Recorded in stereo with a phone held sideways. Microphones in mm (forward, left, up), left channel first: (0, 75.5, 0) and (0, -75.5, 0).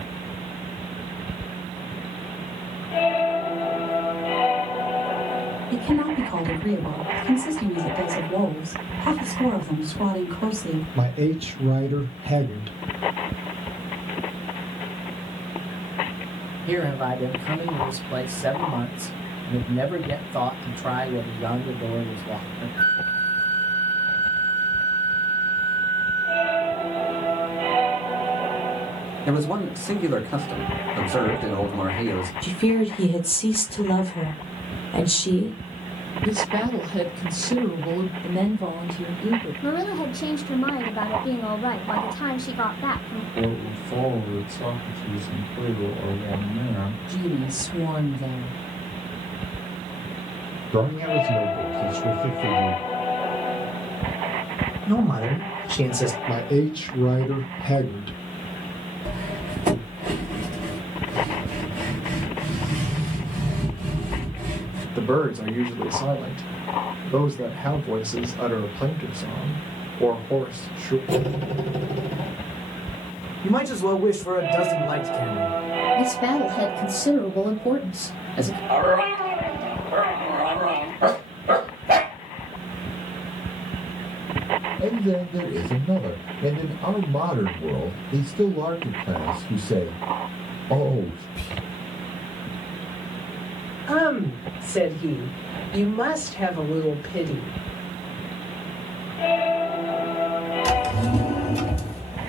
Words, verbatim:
It cannot be called agreeable, consisting as it does of wolves, half a score of them squatting closely. By H. Rider Haggard. Here have I been coming to this place seven months, and have never yet thought to try whether yonder door was locked. There was one singular custom observed in old Marheos. She feared he had ceased to love her, and she... This battle had considerable... The men volunteered eagerly. Marilla had changed her mind about it being all right by the time she got back from... What would follow that Socrates and Plato are one man. Genius sworn them. Drawing out his notebook, he swiftly figured... No, Mother, she insisted. By H. Rider Haggard. The birds are usually silent. Those that have voices utter a plaintive song, or a hoarse shriek. You might as well wish for a dozen light cannon. This battle had considerable importance. As a... And then there is another, and in our modern world, a still larger class who say, oh, Um, said he, you must have a little pity.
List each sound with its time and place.
5.7 s a woman speaking: 40° right (ahead or behind), 1.6 m
10.9 s a man speaking: 40° right (ahead or behind), 0.6 m
16.7 s a man speaking: 15° right (ahead or behind), 0.8 m
22.8 s a flute: 20° left (ahead or behind), 0.8 m
29.3 s a man speaking: 15° right (ahead or behind), 1.0 m
32.4 s a woman speaking: 40° left (ahead or behind), 0.8 m
36.2 s a woman speaking: 30° right (ahead or behind), 0.9 m
38.2 s a woman speaking: 35° right (ahead or behind), 1.1 m
39.6 s a woman speaking: 25° left (ahead or behind), 0.6 m
43.4 s a man speaking: 15° right (ahead or behind), 1.6 m
47.1 s a woman speaking: 30° right (ahead or behind), 1.1 m
50.7 s a man speaking: 35° right (ahead or behind), 0.5 m
54.9 s a man speaking: 5° right (ahead or behind), 0.7 m
56.3 s a man speaking: 30° left (ahead or behind), 0.7 m
59.0 s cutlery clinking: 60° right (ahead or behind), 1.6 m
65.0 s a man speaking: 10° right (ahead or behind), 1.0 m
71.1 s cutlery clinking: 50° right (ahead or behind), 1.0 m
73.4 s a man speaking: 20° left (ahead or behind), 0.9 m
76.0 s a woman speaking: 20° left (ahead or behind), 1.1 m
78.7 s a dog barking: 75° right (ahead or behind), 1.5 m
84.8 s a man speaking: 35° right (ahead or behind), 0.6 m
91.3 s whispering: 20° left (ahead or behind), 0.8 m
93.9 s a woman speaking: 10° right (ahead or behind), 1.5 m
100.7 s a drawer: 45° left (ahead or behind), 0.9 m